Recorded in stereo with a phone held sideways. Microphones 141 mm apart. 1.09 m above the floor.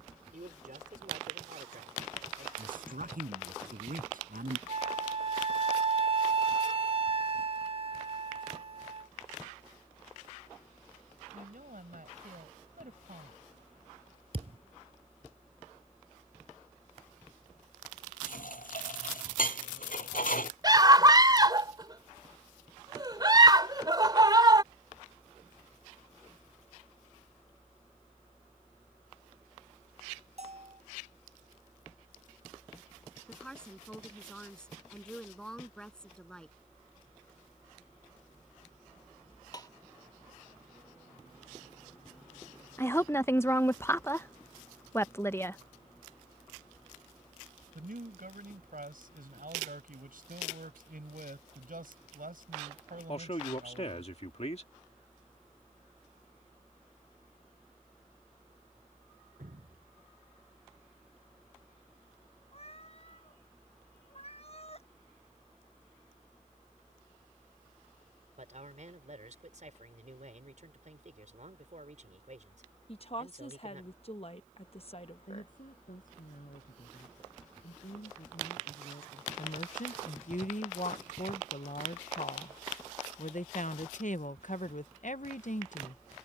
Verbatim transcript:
He was just as much of an autocrat. I struck him with great animal. You know I might feel put upon. The parson folded his arms and drew in long breaths of delight. I hope nothing's wrong with Papa, wept Lydia. The new governing press is an oligarchy which still works in with the just less new parliament. I'll show you upstairs, if you please. But our man of letters quit ciphering the new way and returned to plain figures long before reaching equations. He tossed so his he head with delight at the sight of her. The merchant and beauty walked toward the large hall, where they found a table covered with every dainty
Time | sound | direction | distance
0.3 | a man speaking | 75° right (ahead or behind) | ?
2.6 | a man speaking | 80° right | ?
4.7 | a flute | 40° right (ahead or behind) | ?
11.3 | a woman speaking | 75° right (ahead or behind) | ?
14.3 | a thud | 45° right (ahead or behind) | ?
18.2 | dishes clattering | 70° left (ahead or behind) | ?
20.6 | a scream | 30° right (ahead or behind) | ?
30.4 | a bell | 50° right (ahead or behind) | ?
33.3 | a woman speaking | 5° left (ahead or behind) | ?
39.5 | tapping | 25° left (ahead or behind) | ?
42.8 | a woman speaking | 15° left (ahead or behind) | ?
47.8 | a man speaking | 80° right | ?
53.1 | a man speaking | 50° left (ahead or behind) | ?
59.4 | dripping | 70° right (ahead or behind) | ?
62.5 | a cat meowing | 45° left (ahead or behind) | ?
68.4 | a man speaking | 60° right (ahead or behind) | ?
72.9 | a woman speaking | 45° left (ahead or behind) | ?
75.3 | a woman speaking | 70° left (ahead or behind) | ?
79.4 | a woman speaking | 60° left (ahead or behind) | ?